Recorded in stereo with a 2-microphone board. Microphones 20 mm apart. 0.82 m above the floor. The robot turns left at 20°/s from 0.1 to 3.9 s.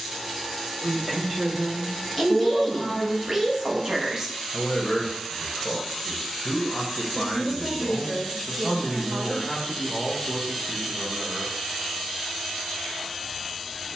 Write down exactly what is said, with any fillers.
We enter them. Indeed, three soldiers. However, because it's too occupied with Rome, for some reason there have to be all sorts of creatures on the earth.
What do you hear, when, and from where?
0.8 s a woman speaking: 165° right, 1.2 m; by 3.2 s 145° left, 1.2 m
2.2 s a woman speaking: straight ahead, 0.7 m; by 4.4 s 35° right, 0.7 m
4.5 s a man speaking: 35° left (ahead or behind), 0.9 m
7.1 s a woman speaking: 35° right (ahead or behind), 0.8 m
8.5 s a man speaking: 20° right (ahead or behind), 0.8 m